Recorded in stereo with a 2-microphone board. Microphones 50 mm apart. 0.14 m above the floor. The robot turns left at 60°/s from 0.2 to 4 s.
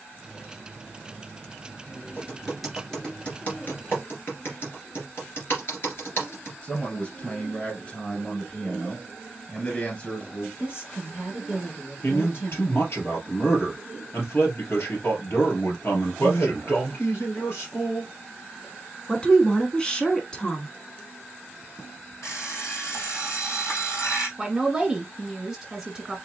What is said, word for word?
Someone was playing ragtime on the piano, and the dancer was... This compatibility of he knew too much about the murder, and fled because she thought Durham would come and question. You had donkeys in your school? What do we want of his shirt, Tom? Quite an old lady, he mused as he took off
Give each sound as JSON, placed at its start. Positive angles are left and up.
{"t": 2.2, "sound": "typing on a keyboard", "side_deg": -25, "distance_m": 2.5}
{"t": 6.6, "sound": "a man speaking", "side_deg": 25, "distance_m": 1.9}
{"t": 10.6, "sound": "a woman speaking", "side_deg": 50, "distance_m": 2.5}
{"t": 12.0, "sound": "a man speaking", "side_deg": 60, "distance_m": 3.0}
{"t": 16.2, "sound": "a man speaking", "side_deg": 55, "distance_m": 3.0}
{"t": 19.1, "sound": "a woman speaking", "side_deg": 20, "distance_m": 1.0}
{"t": 22.2, "sound": "an alarm clock", "side_deg": 75, "distance_m": 3.0}
{"t": 24.4, "sound": "a woman speaking", "side_deg": -5, "distance_m": 1.1}